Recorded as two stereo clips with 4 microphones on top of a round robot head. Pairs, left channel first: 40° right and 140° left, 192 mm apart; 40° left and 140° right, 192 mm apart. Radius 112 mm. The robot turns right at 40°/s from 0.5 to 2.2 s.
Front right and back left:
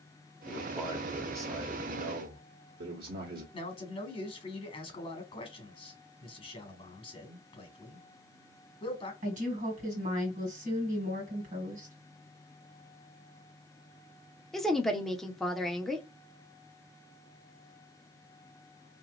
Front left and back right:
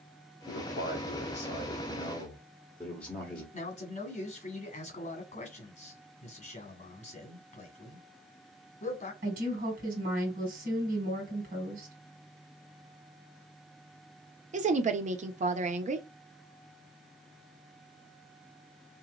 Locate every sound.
0.5 s a man speaking: 55° left, 1.5 m; by 3.4 s 125° left, 1.5 m
3.5 s a man speaking: 5° left, 1.7 m
9.2 s a woman speaking: straight behind, 2.5 m
14.5 s a woman speaking: 125° right, 0.8 m